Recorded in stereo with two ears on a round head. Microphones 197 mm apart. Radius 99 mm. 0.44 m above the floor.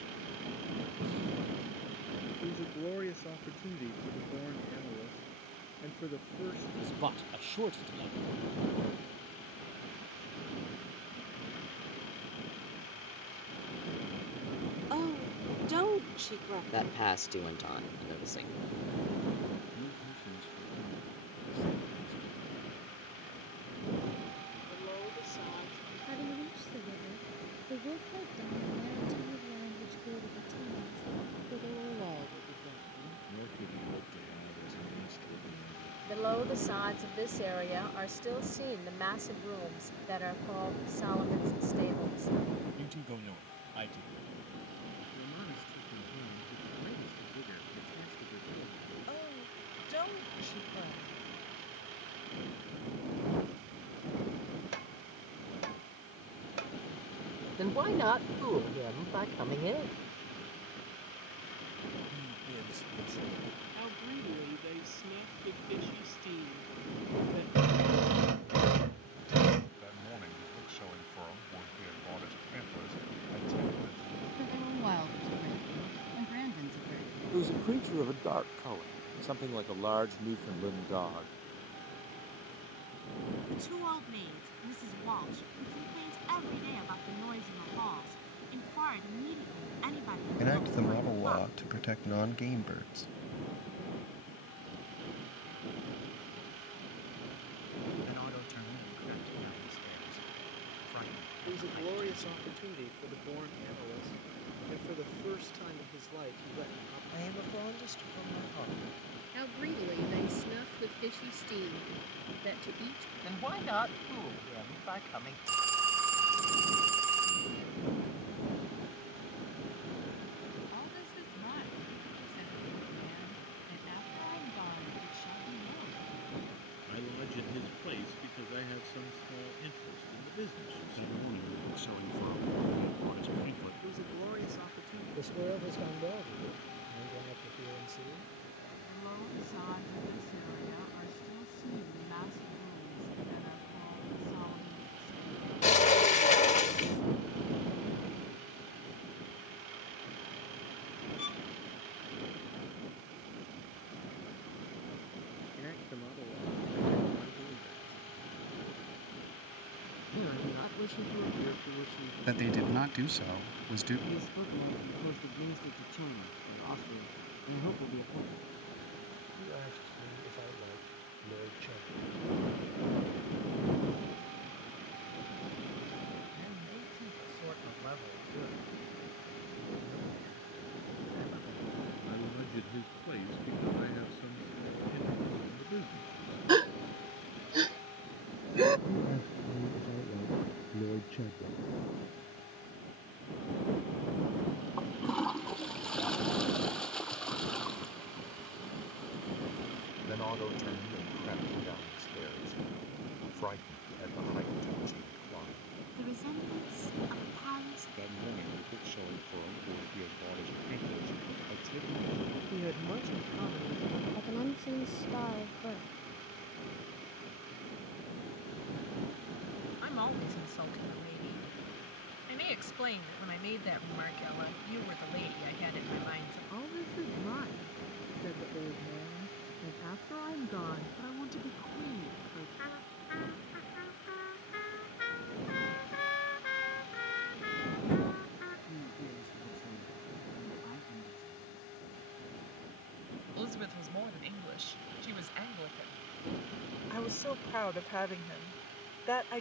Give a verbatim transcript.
It was a glorious opportunity for the born analyst, and for the first It was time. but a short delay. Oh, don't, Shikra. That passed, went on, noticing. No patience for him, said Elsa. Below the sod. Having reached the river, the wolf led Dawn a narrow tongue of land which bordered the Thames. Below water began. What would he hope to have as next to the neighbor? Below the sods of this area are still seen the massive rooms that are called Solomon's Stables. You two go north. I take the lead. Romanus took them home to the greatest vigor and task of her childhood. Oh, don't, Shikra. Then why not fool him by coming in? He is patrolling. How greedily they snuff the fishy steam. That morning his book-selling firm, where he had bought his pamphlets, had tampered. Professor Wilder's afraid of him, and Brandon's afraid of him. He was a creature of a dark color, something like a large Newfoundland dog. The two old maids, Missus Walsh, who complains every day about the noise in the halls, inquired immediately if anybody had enact the model law to protect non-game birds. Then Otto turned and crept down the stairs, frightened. It was a glorious opportunity for the born analyst, and for the first time in his life he let up. I am a fondest from my heart. How greedily they snuff the fishy steam, that to each... Then why not fool him by coming... All this is mine, said the old man, and after I am gone it shall be known. I lodge in his place because I have some small interest in the business, you see. That morning his book-selling firm, where he had bought his pamphlet... It was a glorious opportunity. The squirrel has gone well, reader. I am glad to hear and see. Below the sods of this area are still seen the massive rooms that are called Solomon's Stables. Enact the model law to protect non-game birds. I am not wishing to appear foolishly... That they did not do so was due... He has spoken of being posted minister to China and Austria, and I hope will be appointed. He asked me if I liked Lord Chamberlain. Men may keep a sort of level good, but no man can ever be. I lodge in his place because I have some small interest in the business, you see. He asked me if I liked Lord Chadwick. Then Otto turned and crept down the stairs, frightened at the height to which he had climbed. The resemblance of a palace... That morning the book-selling firm, where he had bought his pamphlets, had taken him home. He had much in common with them. Like an unseen star of birth. I'm always insulting a lady. I may explain that when I made that remark, Ella, you were the lady I had in my mind's eye. All this is mine, said the old man, and after I'm gone, I want to be queen of... He is patrolling. I understand. Elizabeth was more than English. She was Anglican. I was so proud of having him, that I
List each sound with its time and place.
1.0 s an explosion: 50° right (ahead or behind)
2.4 s a man speaking: 10° left (ahead or behind)
6.8 s a man speaking: 30° right (ahead or behind)
14.9 s a woman speaking: 25° right (ahead or behind)
16.7 s a man speaking: 30° left (ahead or behind)
19.8 s a man speaking: 60° left (ahead or behind)
24.6 s a woman speaking: 30° left (ahead or behind)
26.1 s a woman speaking: 15° right (ahead or behind)
31.5 s a woman speaking: 20° right (ahead or behind)
33.3 s a man speaking: 45° left (ahead or behind)
36.0 s a woman speaking: 10° right (ahead or behind)
42.8 s a man speaking: 30° right (ahead or behind)
45.1 s a man speaking: 75° left (ahead or behind)
49.1 s a woman speaking: 40° left (ahead or behind)
54.7 s tapping: 50° right (ahead or behind)
57.6 s a woman speaking: 20° right (ahead or behind)
62.1 s a man speaking: 30° right (ahead or behind)
63.8 s a woman speaking: 70° right (ahead or behind)
67.5 s a drill: 70° right (ahead or behind)
69.8 s a man speaking: 5° right (ahead or behind)
74.4 s a woman speaking: 45° right (ahead or behind)
77.3 s a man speaking: 15° right (ahead or behind)
83.5 s a woman speaking: 60° right (ahead or behind)
90.4 s a man speaking: 40° left (ahead or behind)
98.0 s a man speaking: 65° left (ahead or behind)
101.5 s a man speaking: 35° right (ahead or behind)
107.1 s a woman speaking: 35° left (ahead or behind)
109.3 s a woman speaking: 50° right (ahead or behind)
113.2 s a woman speaking: 5° left (ahead or behind)
115.5 s a phone ringing: 10° right (ahead or behind)
120.7 s a woman speaking: 45° left (ahead or behind)
126.9 s a man speaking: 35° left (ahead or behind)
131.0 s a man speaking: 70° left (ahead or behind)
133.8 s a man speaking: 65° right (ahead or behind)
135.2 s a man speaking: 30° right (ahead or behind)
138.8 s a woman speaking: 75° left (ahead or behind)
145.6 s a sliding door: 35° left (ahead or behind)
151.2 s a violin: 50° left (ahead or behind)
155.6 s a man speaking: 10° left (ahead or behind)
160.1 s a man speaking: 65° left (ahead or behind)
162.3 s a man speaking: 45° right (ahead or behind)
164.1 s a man speaking: 85° left
169.4 s a man speaking: 50° right (ahead or behind)
176.3 s a man speaking: 60° right (ahead or behind)
182.0 s a man speaking: 70° left (ahead or behind)
186.5 s a gasp: 20° right (ahead or behind)
188.9 s a man speaking: 35° left (ahead or behind)
194.8 s a toilet flushing: 5° left (ahead or behind)
200.1 s a man speaking: 15° left (ahead or behind)
206.0 s a woman speaking: 70° right (ahead or behind)
208.0 s a man speaking: 40° right (ahead or behind)
212.5 s a woman speaking: 15° right (ahead or behind)
214.2 s a woman speaking: 15° left (ahead or behind)
219.8 s a woman speaking: 65° left (ahead or behind)
226.5 s a woman speaking: 15° left (ahead or behind)
231.0 s a woman speaking: 15° left (ahead or behind)
232.6 s a trumpet: 60° left (ahead or behind)
238.7 s a man speaking: 25° left (ahead or behind)
243.4 s a woman speaking: 65° right (ahead or behind)
246.9 s a woman speaking: 10° left (ahead or behind)